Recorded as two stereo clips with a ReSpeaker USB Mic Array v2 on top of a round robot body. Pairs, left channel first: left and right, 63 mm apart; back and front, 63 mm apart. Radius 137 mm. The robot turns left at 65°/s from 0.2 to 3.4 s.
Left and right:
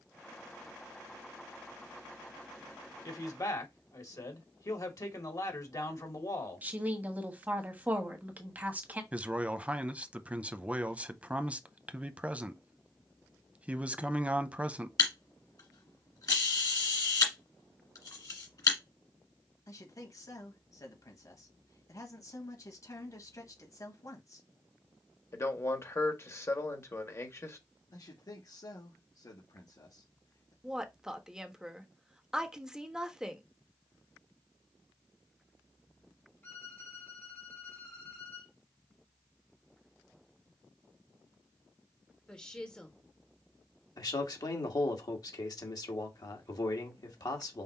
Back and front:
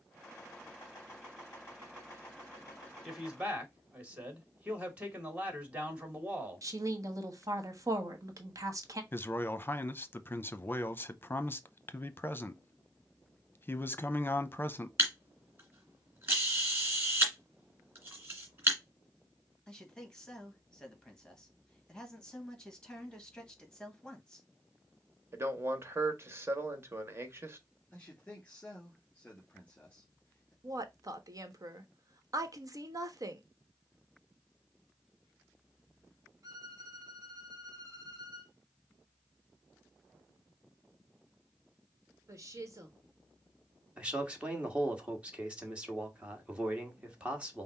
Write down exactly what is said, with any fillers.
If he's back, I said, he'll have taken the ladders down from the wall. She leaned a little farther forward, looking past Kent. His Royal Highness, the Prince of Wales, had promised to be present. He was coming on present. I should think so, said the princess. It hasn't so much as turned or stretched itself once. I don't want her to settle into an anxious... I should think so, said the princess. What, thought the emperor. I can see nothing. A shizzle. I shall explain the whole of Hope's case to Mister Walcott, avoiding, if possible,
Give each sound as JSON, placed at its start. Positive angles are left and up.
{"t": 3.0, "sound": "a man speaking", "azimuth_deg": 90, "distance_m": 1.9}
{"t": 6.6, "sound": "a woman speaking", "azimuth_deg": -25, "distance_m": 1.3}
{"t": 9.1, "sound": "a man speaking", "azimuth_deg": -150, "distance_m": 0.8}
{"t": 15.0, "sound": "a camera shutter", "azimuth_deg": 60, "distance_m": 2.0}
{"t": 19.7, "sound": "a man speaking", "azimuth_deg": 105, "distance_m": 1.6}
{"t": 25.3, "sound": "a man speaking", "azimuth_deg": 45, "distance_m": 1.3}
{"t": 27.9, "sound": "a man speaking", "azimuth_deg": 110, "distance_m": 2.0}
{"t": 30.6, "sound": "a woman speaking", "azimuth_deg": -10, "distance_m": 1.0}
{"t": 36.4, "sound": "a violin", "azimuth_deg": 30, "distance_m": 0.8}
{"t": 42.3, "sound": "a woman speaking", "azimuth_deg": 15, "distance_m": 1.2}
{"t": 44.0, "sound": "a man speaking", "azimuth_deg": 75, "distance_m": 1.4}